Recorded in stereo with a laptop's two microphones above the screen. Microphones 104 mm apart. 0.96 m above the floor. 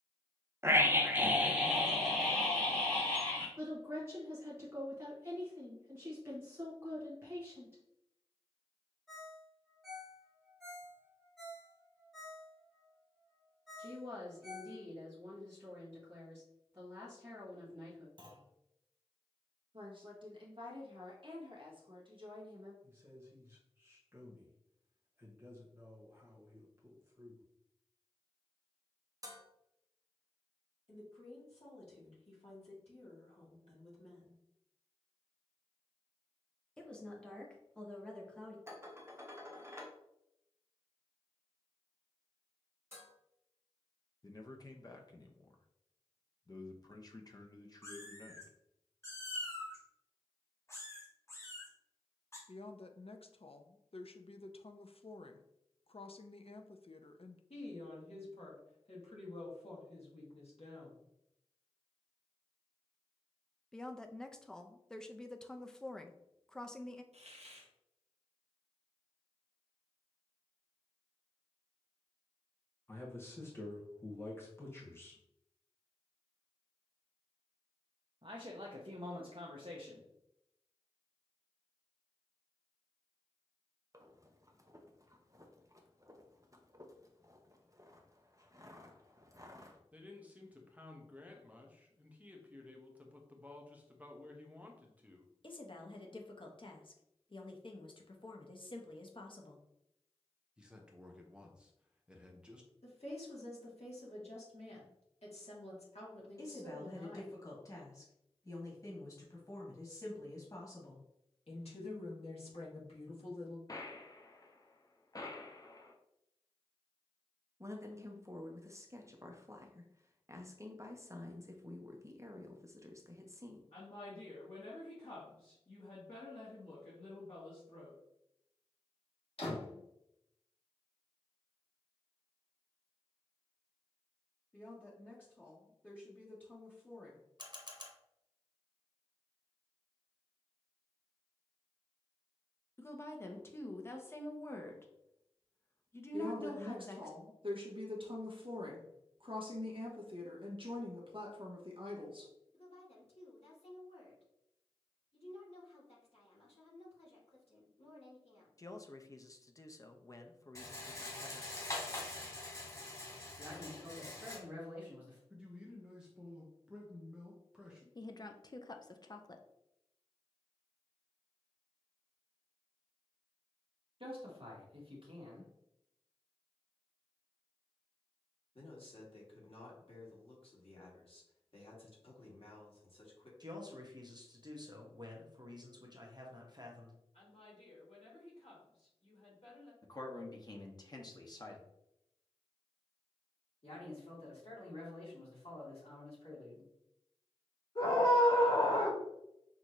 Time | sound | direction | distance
0.6 | a scream | 25° right (ahead or behind) | 0.7 m
3.6 | a woman speaking | 20° right (ahead or behind) | 1.2 m
9.1 | a ringtone | centre (ahead or behind) | 1.5 m
13.8 | a woman speaking | 25° right (ahead or behind) | 1.4 m
18.2 | a clunk | 45° right (ahead or behind) | 1.3 m
19.7 | a woman speaking | 50° right (ahead or behind) | 1.4 m
22.8 | a man speaking | 20° right (ahead or behind) | 1.1 m
29.2 | dishes clattering | 35° right (ahead or behind) | 0.7 m
30.9 | a woman speaking | 75° left (ahead or behind) | 2 m
36.8 | a woman speaking | 10° left (ahead or behind) | 0.9 m
38.7 | dishes clattering | 25° right (ahead or behind) | 0.8 m
42.9 | dishes clattering | 25° right (ahead or behind) | 2.0 m
44.2 | a man speaking | 35° left (ahead or behind) | 0.7 m
47.8 | a cat meowing | 25° left (ahead or behind) | 1.3 m
52.5 | a woman speaking | 60° left (ahead or behind) | 0.6 m
57.5 | a woman speaking | 70° left (ahead or behind) | 1.6 m
63.7 | a woman speaking | 5° left (ahead or behind) | 0.5 m
67.1 | a hiss | 80° right | 0.8 m
72.9 | a man speaking | 20° left (ahead or behind) | 1.0 m
78.2 | a man speaking | 50° right (ahead or behind) | 0.6 m
83.9 | breathing | 30° right (ahead or behind) | 0.7 m
89.9 | a man speaking | 15° right (ahead or behind) | 0.7 m
95.4 | a woman speaking | 50° left (ahead or behind) | 1.0 m
100.6 | a man speaking | 10° right (ahead or behind) | 0.6 m
102.8 | a woman speaking | 75° left (ahead or behind) | 1.9 m
106.4 | a woman speaking | 30° left (ahead or behind) | 1.8 m
111.5 | a woman speaking | 65° left (ahead or behind) | 1.8 m
113.7 | a gunshot | 35° left (ahead or behind) | 0.5 m
117.6 | a woman speaking | 30° right (ahead or behind) | 0.7 m
123.7 | a woman speaking | 60° left (ahead or behind) | 1.7 m
129.4 | a door slam | 60° left (ahead or behind) | 1.5 m
134.5 | a woman speaking | 15° left (ahead or behind) | 1.0 m
137.4 | a camera shutter | 45° right (ahead or behind) | 1.0 m
142.8 | a woman speaking | 25° left (ahead or behind) | 0.8 m
146.1 | a woman speaking | 50° right (ahead or behind) | 1.2 m
152.5 | a woman speaking | 70° left (ahead or behind) | 2 m
158.6 | a man speaking | 30° left (ahead or behind) | 0.7 m
160.6 | a rattle | 35° left (ahead or behind) | 2 m
163.4 | a man speaking | 15° right (ahead or behind) | 1.4 m
165.3 | a man speaking | 5° right (ahead or behind) | 0.6 m
167.9 | a woman speaking | 40° left (ahead or behind) | 0.5 m
174.0 | a man speaking | 55° right (ahead or behind) | 1.4 m
178.6 | a man speaking | 60° left (ahead or behind) | 1.9 m
183.4 | a man speaking | 40° right (ahead or behind) | 0.8 m
187.1 | a woman speaking | 85° left | 2.5 m
189.8 | a man speaking | 40° left (ahead or behind) | 1.1 m
193.6 | a man speaking | 80° left | 2.5 m
197.8 | a scream | 55° left (ahead or behind) | 2.5 m